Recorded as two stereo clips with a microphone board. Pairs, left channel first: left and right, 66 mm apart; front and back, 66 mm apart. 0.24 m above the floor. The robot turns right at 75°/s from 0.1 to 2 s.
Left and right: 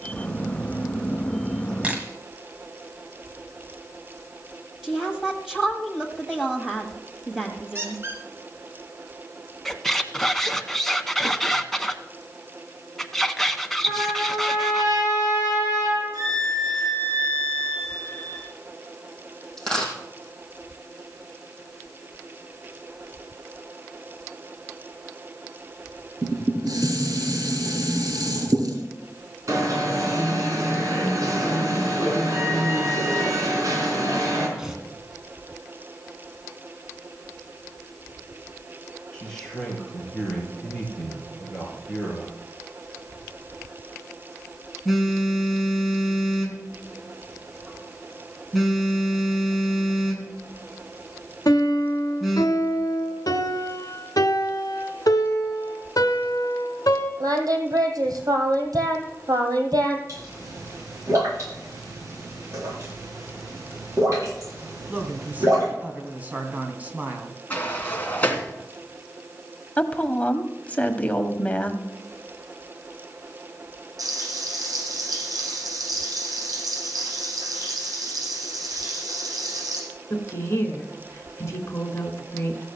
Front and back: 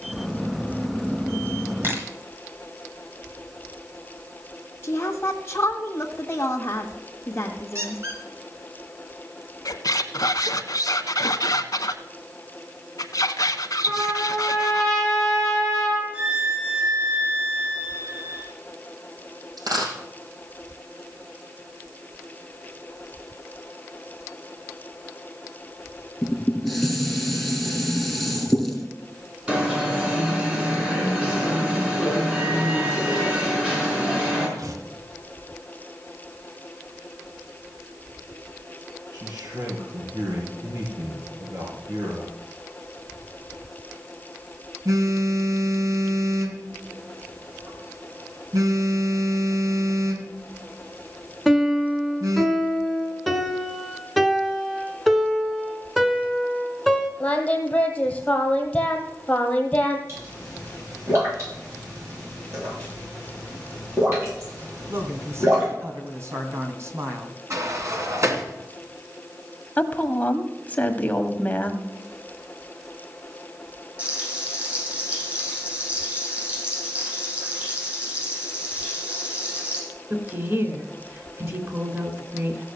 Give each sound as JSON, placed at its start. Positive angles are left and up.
{"t": 1.8, "sound": "a camera shutter", "azimuth_deg": -150, "distance_m": 2.0}
{"t": 4.8, "sound": "a woman speaking", "azimuth_deg": -5, "distance_m": 1.7}
{"t": 7.8, "sound": "a squeak", "azimuth_deg": -140, "distance_m": 2.0}
{"t": 9.7, "sound": "a squeak", "azimuth_deg": 5, "distance_m": 0.7}
{"t": 13.8, "sound": "a trumpet", "azimuth_deg": -135, "distance_m": 8.5}
{"t": 16.1, "sound": "a violin", "azimuth_deg": -110, "distance_m": 7.0}
{"t": 19.6, "sound": "a dropped coin", "azimuth_deg": 170, "distance_m": 4.5}
{"t": 26.2, "sound": "dishes clattering", "azimuth_deg": -90, "distance_m": 3.0}
{"t": 29.5, "sound": "an alarm", "azimuth_deg": -115, "distance_m": 4.5}
{"t": 34.6, "sound": "tearing paper", "azimuth_deg": -170, "distance_m": 1.4}
{"t": 39.1, "sound": "a man speaking", "azimuth_deg": 180, "distance_m": 4.5}
{"t": 44.9, "sound": "a phone buzzing", "azimuth_deg": 180, "distance_m": 2.5}
{"t": 51.5, "sound": "a piano", "azimuth_deg": 95, "distance_m": 1.3}
{"t": 57.2, "sound": "singing", "azimuth_deg": -70, "distance_m": 1.9}
{"t": 60.1, "sound": "a pop", "azimuth_deg": -130, "distance_m": 9.0}
{"t": 64.9, "sound": "a man speaking", "azimuth_deg": -145, "distance_m": 2.5}
{"t": 67.5, "sound": "a sliding door", "azimuth_deg": 150, "distance_m": 2.5}
{"t": 69.8, "sound": "a woman speaking", "azimuth_deg": 40, "distance_m": 1.2}
{"t": 74.0, "sound": "frying", "azimuth_deg": -115, "distance_m": 9.0}
{"t": 80.1, "sound": "a woman speaking", "azimuth_deg": 135, "distance_m": 3.0}